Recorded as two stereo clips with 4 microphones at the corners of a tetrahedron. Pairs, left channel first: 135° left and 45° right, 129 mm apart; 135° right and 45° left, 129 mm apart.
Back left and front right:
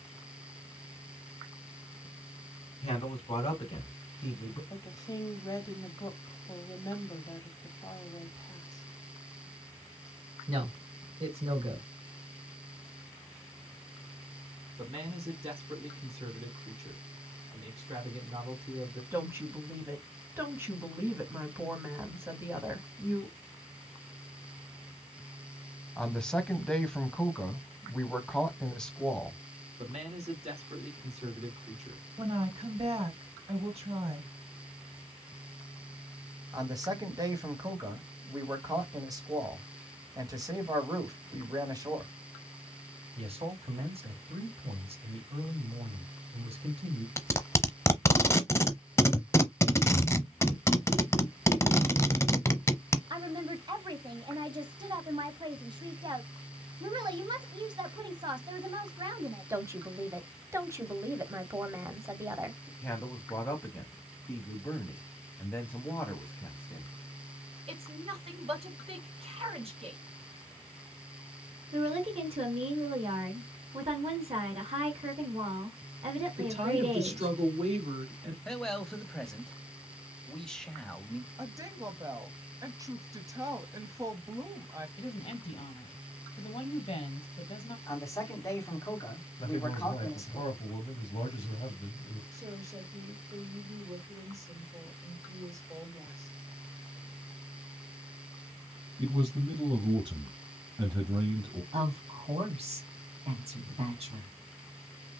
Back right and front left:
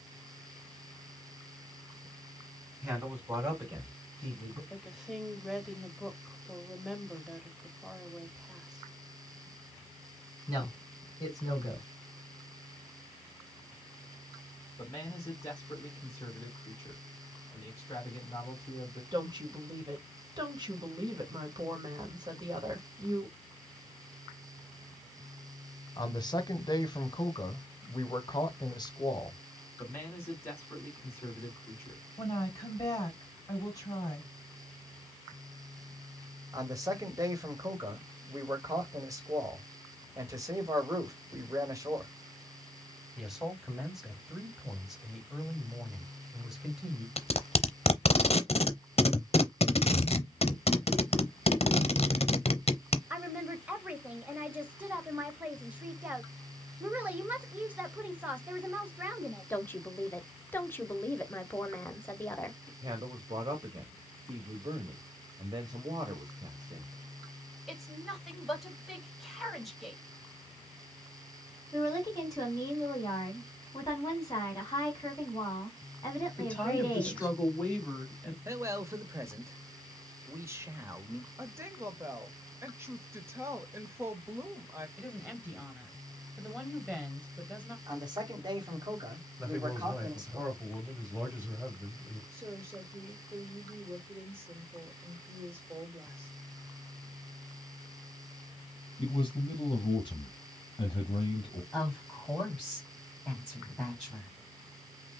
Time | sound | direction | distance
2.8 | a man speaking | 115° left | 2.5 m
4.7 | a woman speaking | 125° left | 1.3 m
10.5 | a man speaking | 75° right | 3 m
14.8 | a man speaking | 70° right | 2.5 m
19.1 | a woman speaking | 15° left | 1.8 m
26.0 | a man speaking | 145° right | 1.1 m
29.8 | a man speaking | 65° right | 2.5 m
32.2 | a woman speaking | 75° right | 3 m
36.5 | a man speaking | 5° right | 1.5 m
43.2 | a man speaking | 40° right | 1.9 m
47.2 | tape being pulled | 160° right | 0.7 m
53.1 | a woman speaking | 25° right | 1.4 m
59.5 | a woman speaking | 80° right | 1.0 m
62.8 | a man speaking | 70° left | 1.2 m
67.7 | a woman speaking | 45° right | 2 m
71.7 | a woman speaking | 75° right | 2 m
76.4 | a woman speaking | 55° right | 2 m
78.5 | a man speaking | 60° left | 0.9 m
81.4 | a woman speaking | 10° right | 1.1 m
85.0 | a woman speaking | 120° left | 1.6 m
87.9 | a man speaking | 80° left | 2 m
89.4 | a man speaking | 115° left | 1.7 m
92.3 | a woman speaking | 5° right | 1.6 m
99.0 | a man speaking | 95° right | 1.6 m
101.7 | a woman speaking | 50° right | 2.5 m